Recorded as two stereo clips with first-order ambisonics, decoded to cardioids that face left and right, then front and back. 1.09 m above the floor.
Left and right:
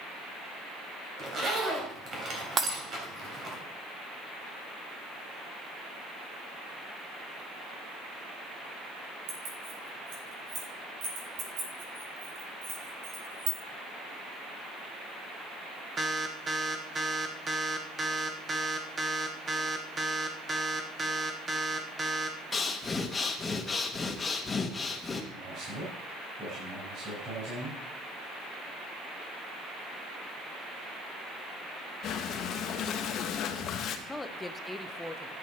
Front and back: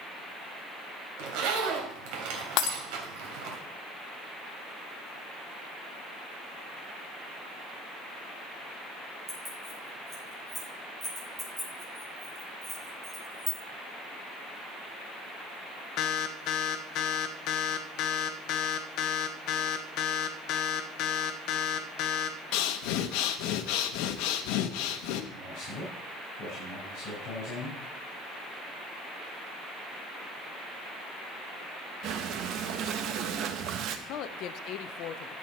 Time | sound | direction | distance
1.2 | a zipper | 155° right | 3 m
2.6 | breaking glass | 30° right | 1.4 m
9.3 | keys jangling | 100° right | 8 m
16.0 | an alarm | 20° right | 1.3 m
22.5 | breathing | 15° left | 1.1 m
25.3 | a man speaking | 40° right | 5.5 m
32.0 | breathing | 140° left | 1.1 m
34.1 | a woman speaking | 10° left | 0.7 m